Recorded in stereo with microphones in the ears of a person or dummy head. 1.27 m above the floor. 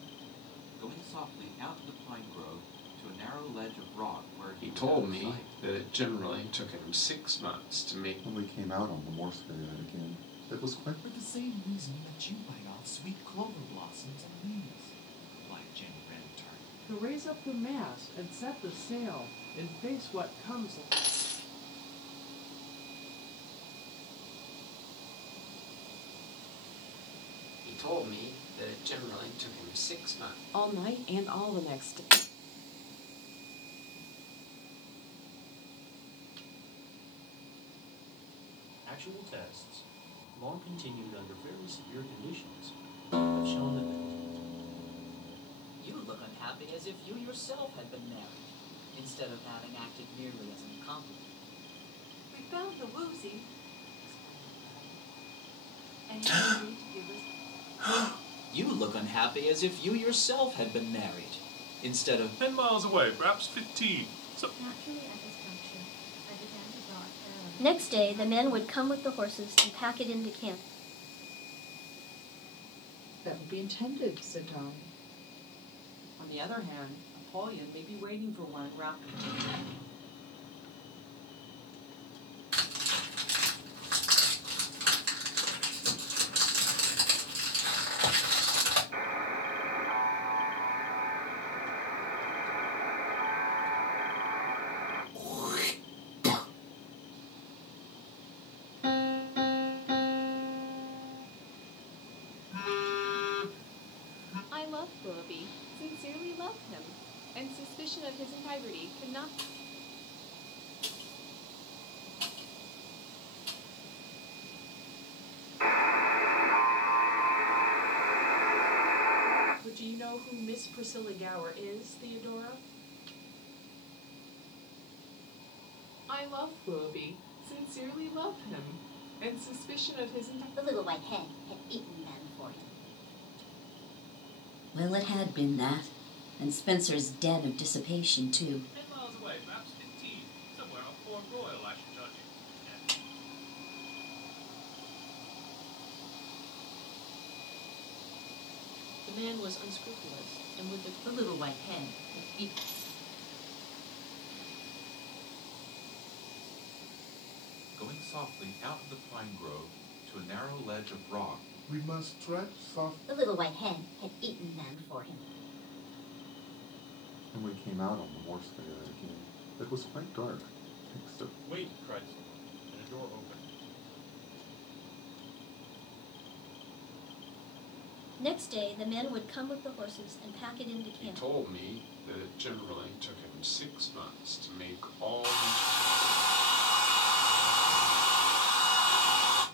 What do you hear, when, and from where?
0.8 s a man speaking: 5° right (ahead or behind), 1.3 m
4.6 s a man speaking: 10° right (ahead or behind), 1.5 m
8.2 s a man speaking: 20° right (ahead or behind), 0.9 m
11.0 s a man speaking: 45° left (ahead or behind), 0.9 m
16.9 s a woman speaking: 5° left (ahead or behind), 1.2 m
20.9 s a dropped coin: 15° right (ahead or behind), 0.7 m
27.6 s a man speaking: 30° right (ahead or behind), 2.5 m
30.5 s a woman speaking: 65° left (ahead or behind), 0.6 m
32.1 s breaking glass: 5° left (ahead or behind), 1.0 m
38.9 s a man speaking: 25° right (ahead or behind), 1.4 m
43.1 s a guitar: 55° right (ahead or behind), 2 m
45.8 s a man speaking: 25° right (ahead or behind), 2 m
52.3 s a woman speaking: 10° right (ahead or behind), 1.1 m
56.2 s a gasp: 10° right (ahead or behind), 1.6 m
58.5 s a man speaking: 50° left (ahead or behind), 0.7 m
62.4 s a man speaking: 80° right, 0.6 m
64.6 s a woman speaking: 30° right (ahead or behind), 1.3 m
67.6 s a woman speaking: 5° right (ahead or behind), 0.6 m
69.6 s a clap: 55° right (ahead or behind), 1.0 m
73.2 s a woman speaking: 55° right (ahead or behind), 1.9 m
76.2 s a woman speaking: 20° right (ahead or behind), 1.0 m
79.0 s a drawer: 5° right (ahead or behind), 0.5 m
82.5 s tearing paper: 55° right (ahead or behind), 1.4 m
88.9 s a buzzer: 55° right (ahead or behind), 0.9 m
95.1 s throat clearing: 15° right (ahead or behind), 2.5 m
98.8 s a piano: 40° right (ahead or behind), 1.1 m
102.5 s a phone buzzing: 55° left (ahead or behind), 1.0 m
104.5 s a woman speaking: 5° right (ahead or behind), 0.6 m
109.4 s a pop: 40° right (ahead or behind), 1.6 m
115.6 s a buzzer: 40° right (ahead or behind), 2.5 m
119.6 s a woman speaking: 55° right (ahead or behind), 1.9 m
126.1 s a woman speaking: 10° right (ahead or behind), 1.0 m
130.6 s a woman speaking: 35° right (ahead or behind), 2 m
134.7 s a woman speaking: 70° left (ahead or behind), 1.1 m
138.7 s a man speaking: 50° right (ahead or behind), 2 m
142.9 s a clap: 40° right (ahead or behind), 2 m
149.1 s a woman speaking: 35° right (ahead or behind), 0.6 m
151.1 s a woman speaking: 10° right (ahead or behind), 1.8 m
152.6 s a dropped coin: 25° right (ahead or behind), 2.0 m
157.8 s a man speaking: 25° right (ahead or behind), 2 m
161.7 s a man speaking: 25° right (ahead or behind), 2.0 m
163.1 s a woman speaking: 25° right (ahead or behind), 1.9 m
167.3 s a man speaking: 10° left (ahead or behind), 0.6 m
171.5 s a man speaking: 40° right (ahead or behind), 0.7 m
178.2 s a woman speaking: 5° right (ahead or behind), 0.6 m
181.0 s a man speaking: 30° right (ahead or behind), 2.5 m
185.2 s a hair dryer: 20° right (ahead or behind), 2.5 m